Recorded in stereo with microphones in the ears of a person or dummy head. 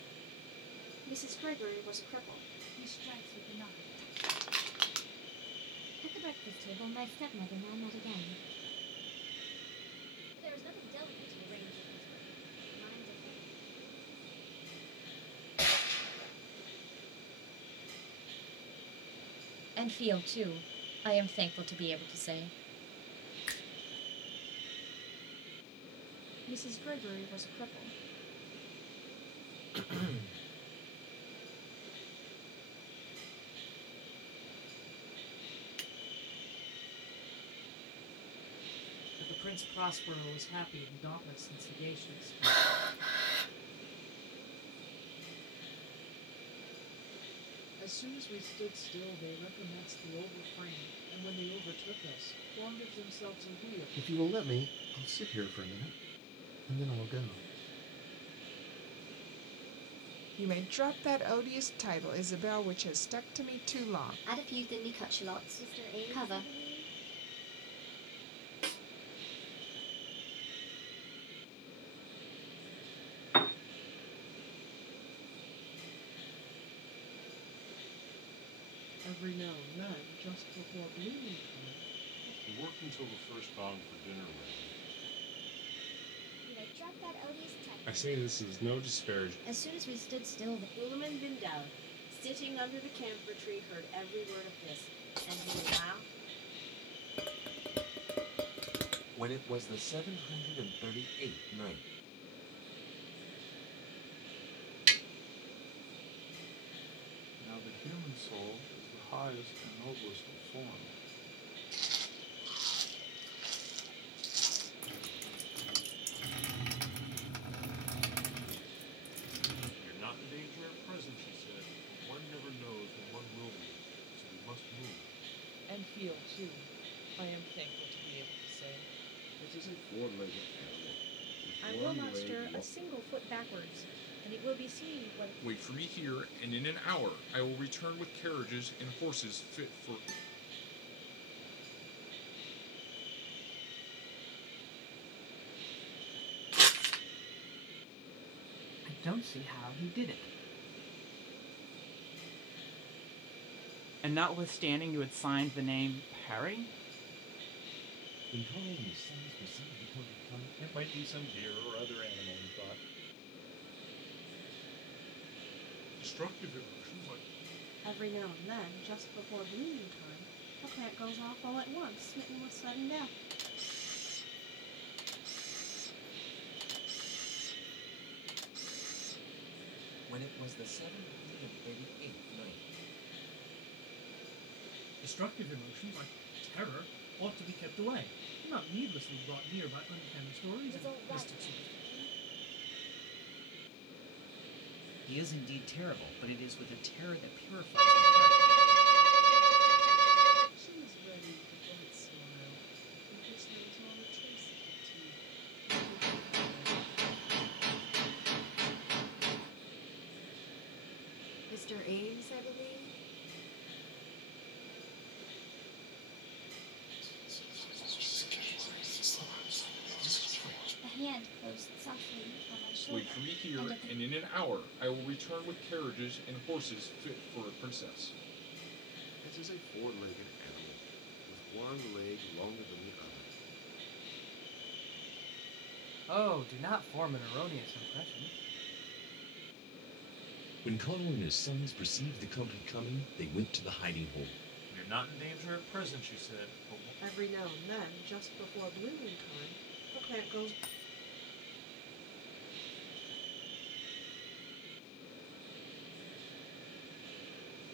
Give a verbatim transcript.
Missus Gregory was a cripple. He strikes with the knife. At the breakfast table, my stepmother and I met again. There is nothing delicate to arrange in this way. Mine's a thing. And feel, too, I am thankful to be able to say. Missus Gregory was a cripple. But the Prince Prospero was happy and dauntless and sagacious. As soon as we stood still, they recommenced the old refrain, and when they overtook us, formed of themselves a wheel. If you will let me, I'll sit here for a minute, and then I'll go. You may drop that odious title, Isabel, which has stuck to me too long. Add a few thinly cut shallots. Cover. Every now and then, just before bleeding time. We worked until the first gong for dinner ready. You may drop that odious title. I say this is no disparagement. As soon as we stood still, the Ulaman bin Daud, sitting under the camphor tree, heard every word of this, and he laughed. When it was the seven hundred thirty-eighth night, now the human soul is the highest and noblest of forms. You're not in danger at present, she said. One never knows when one will be, so we must move. And feel, too. I am thankful to be able to say. It is a four-legged animal. I will not stir a single foot backwards, and it will be seen what... Wait for me here, and in an hour I will return with carriages and horses fit for... I don't see how he did it. And notwithstanding you had signed the name Harry? When calling his sons beside the coated tongue, it might be some deer or other animal, he thought. Destructive emotions like... Every now and then, just before blooming time, a plant goes off all at once, smitten with sudden death. When it was the seven hundred thirty-eighth night. Destructive emotions like terror ought to be kept away, not needlessly brought near by uncanny stories and mystic superstition. He is indeed terrible, but it is with a terror that purifies the heart. She was ready with a bright smile, and kissed me until on the trace of fatigue. Mister Ames, I believe? Hand closed softly on my shoulder. Wait for me here, and, and in an hour I will return with carriages and horses fit for a princess. It is a four-legged animal, with one leg longer than the other. Oh, do not form an erroneous impression. When Kono and his sons perceived the cult had coming, they went to the hiding hole. We are not in danger at present, she said. Every now and then, just before blooming time, the plant goes...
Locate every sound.
1.1 s a woman speaking: 45° right (ahead or behind), 1.3 m
2.8 s a woman speaking: centre (ahead or behind), 1.6 m
4.2 s crushing: 5° right (ahead or behind), 0.5 m
6.0 s a woman speaking: 55° right (ahead or behind), 0.5 m
10.4 s a woman speaking: 80° right, 0.8 m
15.6 s a gunshot: 10° left (ahead or behind), 1.2 m
19.8 s a woman speaking: 40° right (ahead or behind), 0.7 m
23.5 s a finger snap: 65° left (ahead or behind), 0.6 m
26.5 s a woman speaking: 10° left (ahead or behind), 0.7 m
29.7 s throat clearing: 35° right (ahead or behind), 0.9 m
35.8 s scissors: 5° left (ahead or behind), 0.7 m
39.2 s a man speaking: 65° left (ahead or behind), 0.8 m
42.4 s breathing: 20° right (ahead or behind), 1.6 m
47.8 s a woman speaking: 40° left (ahead or behind), 0.9 m
54.0 s a man speaking: 10° right (ahead or behind), 0.7 m
60.4 s a woman speaking: 85° right, 0.5 m
64.3 s a woman speaking: 15° right (ahead or behind), 1.4 m
65.6 s a woman speaking: 25° right (ahead or behind), 0.9 m
68.6 s a snare drum: 50° right (ahead or behind), 0.9 m
73.3 s a piano: 10° left (ahead or behind), 0.5 m
79.0 s a woman speaking: 35° right (ahead or behind), 0.8 m
82.5 s a man speaking: 15° right (ahead or behind), 1.6 m
86.5 s a woman speaking: 25° right (ahead or behind), 0.8 m
87.9 s a man speaking: 25° right (ahead or behind), 0.7 m
89.5 s a woman speaking: 15° right (ahead or behind), 0.7 m
90.8 s a woman speaking: 40° right (ahead or behind), 1.2 m
95.2 s writing: 25° right (ahead or behind), 1.1 m
97.2 s dishes clattering: 10° left (ahead or behind), 0.5 m
99.2 s a man speaking: 15° right (ahead or behind), 1.6 m
104.9 s tapping: 45° right (ahead or behind), 1.4 m
107.4 s a man speaking: 35° right (ahead or behind), 1.0 m
111.7 s chewing: 25° right (ahead or behind), 0.7 m
114.8 s dripping: 75° right (ahead or behind), 1.8 m
119.8 s a man speaking: 10° right (ahead or behind), 1.8 m
125.7 s a woman speaking: 30° right (ahead or behind), 0.7 m
129.4 s a man speaking: 25° left (ahead or behind), 0.7 m
131.6 s a woman speaking: 35° right (ahead or behind), 0.5 m
135.4 s a man speaking: 55° left (ahead or behind), 0.6 m
140.1 s a guitar: 65° right (ahead or behind), 1.9 m
146.5 s crumpling: 20° right (ahead or behind), 0.8 m
148.8 s a man speaking: 5° right (ahead or behind), 1.0 m
154.0 s a woman speaking: 10° right (ahead or behind), 0.5 m
158.3 s a man speaking: 45° right (ahead or behind), 0.7 m
160.6 s a man speaking: 25° right (ahead or behind), 1.0 m
166.0 s a man speaking: centre (ahead or behind), 1.1 m
167.8 s a woman speaking: 65° right (ahead or behind), 1.5 m
173.3 s a camera shutter: 80° right, 1.7 m
180.1 s a man speaking: 65° right (ahead or behind), 1.6 m
185.0 s a man speaking: 65° right (ahead or behind), 1.2 m
190.6 s a woman speaking: 50° right (ahead or behind), 1.0 m
195.1 s a man speaking: 70° left (ahead or behind), 0.9 m
197.8 s a violin: 65° right (ahead or behind), 0.9 m
200.6 s a woman speaking: 60° right (ahead or behind), 1.1 m
205.7 s a gunshot: 50° right (ahead or behind), 0.9 m
211.5 s a woman speaking: 65° left (ahead or behind), 0.6 m
217.0 s whispering: 25° left (ahead or behind), 1.1 m
220.8 s a woman speaking: 25° right (ahead or behind), 1.2 m
222.9 s a man speaking: 25° right (ahead or behind), 1.1 m
229.2 s a man speaking: 70° left (ahead or behind), 0.7 m
236.1 s a man speaking: 45° right (ahead or behind), 0.9 m
240.7 s a man speaking: 45° left (ahead or behind), 0.9 m
244.7 s a man speaking: 10° right (ahead or behind), 1.8 m
247.0 s a woman speaking: 65° right (ahead or behind), 1.4 m
250.6 s a dropped coin: 50° left (ahead or behind), 0.6 m